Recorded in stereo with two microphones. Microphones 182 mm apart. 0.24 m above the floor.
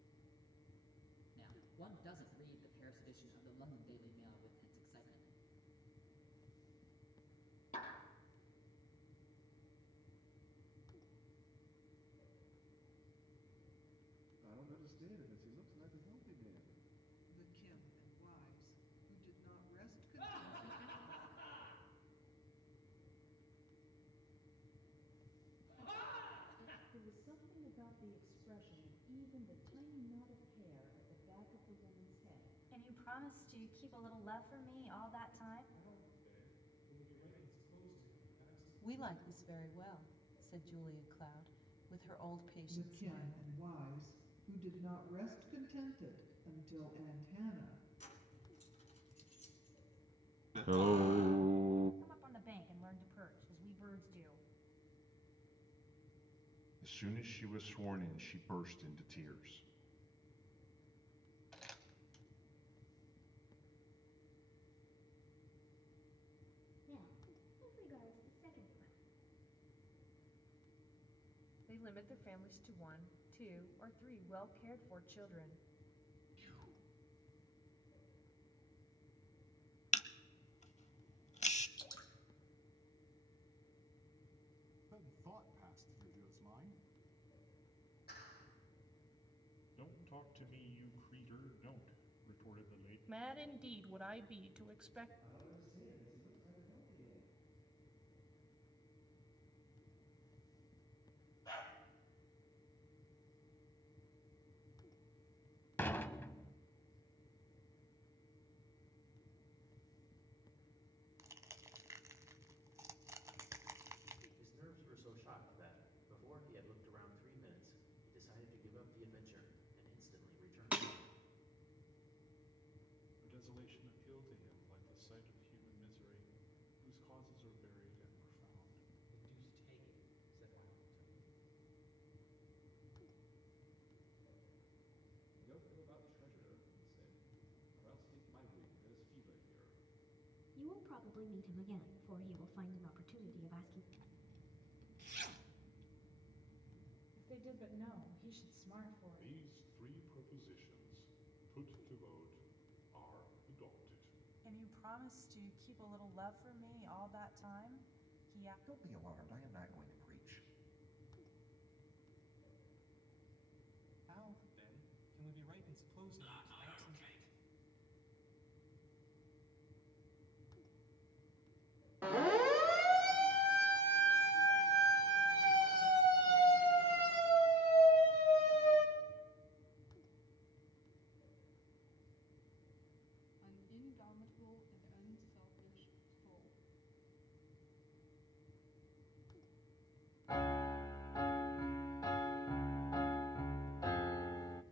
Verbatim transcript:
Now, one doesn't read the Paris edition of the London Daily Mail with tense excitement. I don't understand it, but she looks like a healthy man. The Kim and wives, who did not rest content with anybody. There was something about the expression of even the tiny knot of hair at the back of the woman's head. And you promised to keep a little love for me all that time? We like this very well, said Julia Cloud, with her old patient smile. The Kim and wives, who did not rest contented until Aunt Hannah. Hello. Come up on the bank and learn to perch, as we birds do. As soon as she was sworn in, she burst into tears. Now, with regards to the second point. They limit their families to one, two, or three well-cared-for children. Sudden thought passed through Joe's mind. Don't talk to me, you creeter, don't, retorted the lady. Mad indeed would I be to expect... I don't understand this. He looks like a healthy man. His nerves were so shocked that, before he had looked around three minutes, he decided to give up the adventure and instantly return. The desolation appealed to him like the sight of human misery, whose causes are buried and profound. The deuce take it, said my Uncle Tony. I don't know about treasure, he said, or else think my wind has fever here. You will probably meet him again, for he will find an opportunity of asking... If they did but know, he should smart for it. These three propositions, put to vote, are adopted. And you promised to keep a little love for me all that time? He asked. Don't be alarmed, I am not going to preach. How, then, can we be right in supposing that absence... indomitable and unselfish soul.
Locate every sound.
1.4 s a man speaking: 60° left (ahead or behind), 2 m
7.7 s a clap: 45° left (ahead or behind), 5 m
14.4 s a man speaking: 30° right (ahead or behind), 2.5 m
17.3 s a woman speaking: 60° left (ahead or behind), 3 m
20.2 s laughter: 70° left (ahead or behind), 8 m
26.9 s a woman speaking: 20° right (ahead or behind), 4 m
32.7 s a woman speaking: 10° left (ahead or behind), 1.6 m
35.7 s a man speaking: 50° left (ahead or behind), 7.5 m
38.8 s a woman speaking: 25° left (ahead or behind), 1.2 m
42.7 s a woman speaking: 35° right (ahead or behind), 5 m
48.0 s keys jangling: 40° left (ahead or behind), 1.7 m
50.5 s singing: 45° right (ahead or behind), 0.6 m
52.0 s a woman speaking: 10° right (ahead or behind), 1.6 m
56.8 s a man speaking: 5° left (ahead or behind), 1.5 m
61.5 s crumpling: 5° left (ahead or behind), 1.2 m
66.9 s a woman speaking: 15° left (ahead or behind), 3.5 m
71.7 s a woman speaking: 10° left (ahead or behind), 1.0 m
76.4 s whispering: 35° right (ahead or behind), 1.1 m
79.9 s a camera shutter: 40° left (ahead or behind), 0.5 m
81.8 s dripping: 20° left (ahead or behind), 2 m
84.9 s a man speaking: 15° right (ahead or behind), 1.4 m
88.1 s a clap: 60° left (ahead or behind), 9.5 m
89.8 s a man speaking: 40° left (ahead or behind), 2 m
93.1 s a woman speaking: 5° right (ahead or behind), 1.1 m
95.2 s a man speaking: 25° right (ahead or behind), 10 m
101.5 s a dog barking: 20° left (ahead or behind), 3 m
105.8 s dishes clattering: 10° left (ahead or behind), 0.8 m
111.2 s crushing: 15° right (ahead or behind), 0.6 m
114.4 s a man speaking: 15° right (ahead or behind), 9 m
120.7 s breaking glass: 5° right (ahead or behind), 4 m
123.2 s a man speaking: 5° right (ahead or behind), 6.5 m
129.1 s a man speaking: 75° left (ahead or behind), 8.5 m
135.4 s a man speaking: centre (ahead or behind), 3.5 m
140.6 s a woman speaking: centre (ahead or behind), 2 m
143.9 s a zipper: 65° right (ahead or behind), 0.8 m
147.2 s a woman speaking: 30° right (ahead or behind), 4 m
149.2 s a man speaking: 10° left (ahead or behind), 5.5 m
154.4 s a woman speaking: 20° right (ahead or behind), 0.9 m
158.7 s a man speaking: 15° right (ahead or behind), 2.0 m
164.1 s a man speaking: 30° right (ahead or behind), 1.8 m
166.2 s whispering: 5° right (ahead or behind), 6.5 m
172.0 s a siren: 10° right (ahead or behind), 3.5 m; by 178.8 s 40° left (ahead or behind), 8 m
183.4 s a woman speaking: 40° left (ahead or behind), 2 m
190.3 s a piano: 20° left (ahead or behind), 0.5 m